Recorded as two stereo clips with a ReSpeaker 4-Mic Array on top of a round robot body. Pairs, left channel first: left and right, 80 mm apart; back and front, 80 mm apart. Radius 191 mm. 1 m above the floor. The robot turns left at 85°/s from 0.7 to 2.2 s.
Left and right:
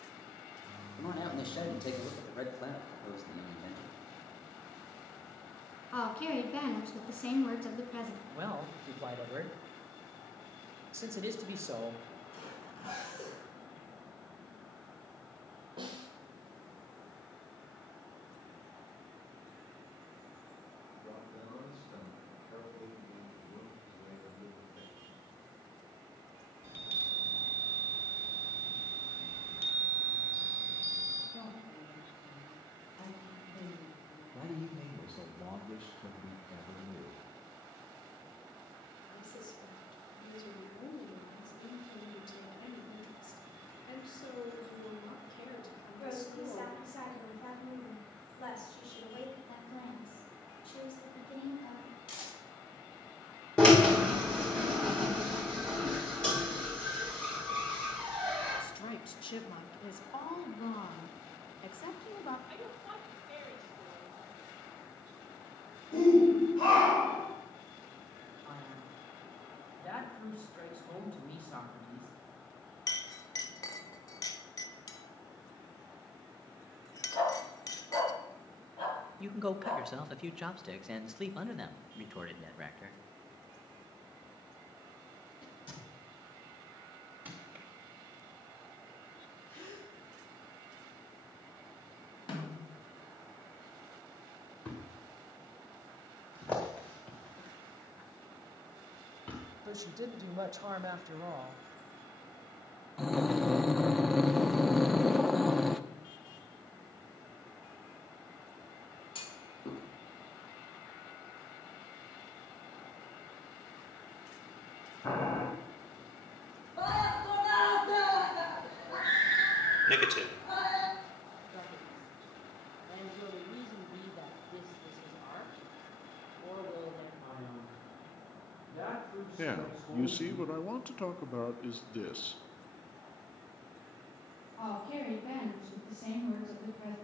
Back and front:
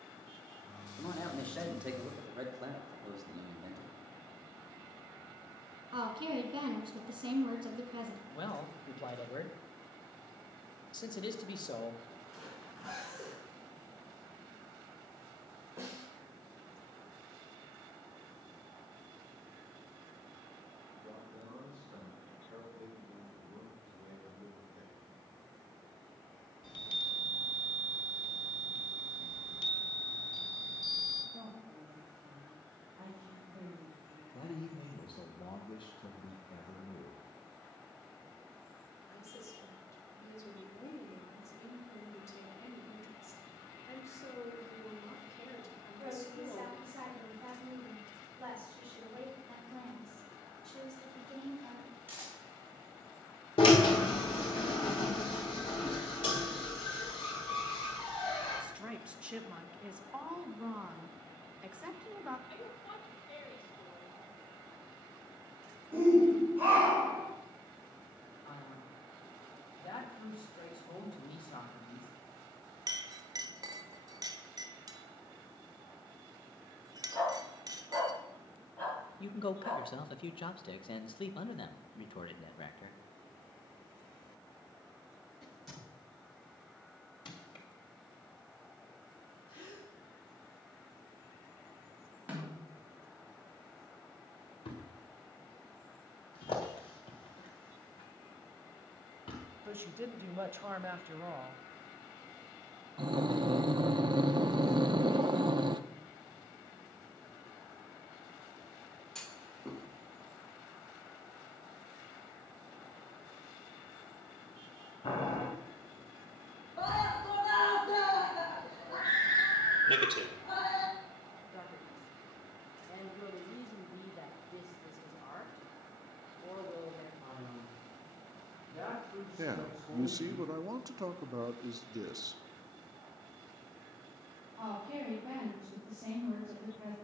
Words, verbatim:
Come on out in the shed and take a look at the red cloud proposed the young inventor. All carried banners with the same words of the president. Well, replied Edward, since it is to be so, That evening was the longest Henry ever lived. I suspect these are the only ones in whom you take any interest, and so you will not care to come to school. Rosie sat beside her without moving, lest she should awake that glance, which is the beginning of... Striped Chipmunk is all gone, excepting about... I don't want your fairies to go away. Um, that goose strikes home to me, Socrates. You can go cut yourself a few chopsticks and sleep under them, retorted Ned Rector. But she didn't do much harm after all. Negative. Socrates, and will the reason be that this is his art? Or will there... Um, that goose yeah, strikes home. You see, what I want to talk about is this. All carried banners with the same words of the president.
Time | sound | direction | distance
1.0 | a man speaking | 145° left | 1.5 m
5.9 | a woman speaking | 20° left | 2.5 m
8.3 | a man speaking | 150° right | 1.2 m
12.3 | a zipper | 85° left | 2.5 m
15.8 | a snare drum | 70° right | 0.8 m
20.9 | a man speaking | 65° left | 7.5 m
26.6 | a chime | 150° right | 2.5 m
31.3 | a woman speaking | 60° left | 2.5 m
34.3 | a man speaking | 165° left | 1.4 m
39.1 | a woman speaking | 120° left | 2.5 m
46.0 | a woman speaking | 65° left | 7 m
49.5 | a woman speaking | 95° left | 3.5 m
52.1 | a camera shutter | 65° left | 4 m
53.6 | a drill | 170° left | 2.5 m
58.6 | a woman speaking | 75° left | 1.3 m
62.5 | a woman speaking | 175° left | 3 m
65.9 | a shout | 65° left | 4 m
68.5 | a man speaking | 160° left | 3 m
72.9 | a clink | 45° left | 0.9 m
77.1 | a dog barking | 110° left | 6.5 m
79.2 | a man speaking | 175° right | 0.9 m
85.4 | a crack | 90° left | 7.5 m
87.2 | crushing | 160° right | 2.5 m
89.5 | a gasp | 150° left | 6 m
92.3 | a snare drum | 70° left | 3.5 m
94.7 | a thud | 165° left | 1.6 m
99.7 | a woman speaking | 60° right | 1.0 m
103.0 | breathing | straight ahead | 0.7 m
109.2 | a clunk | 95° left | 1.4 m
115.0 | boiling | 145° left | 2.5 m
116.8 | a scream | 140° left | 3.5 m
119.9 | a man speaking | straight ahead | 0.8 m
121.5 | a man speaking | 120° left | 2 m
127.2 | a man speaking | 90° left | 2.5 m
129.4 | a man speaking | 20° left | 0.9 m
134.6 | a woman speaking | 60° left | 3 m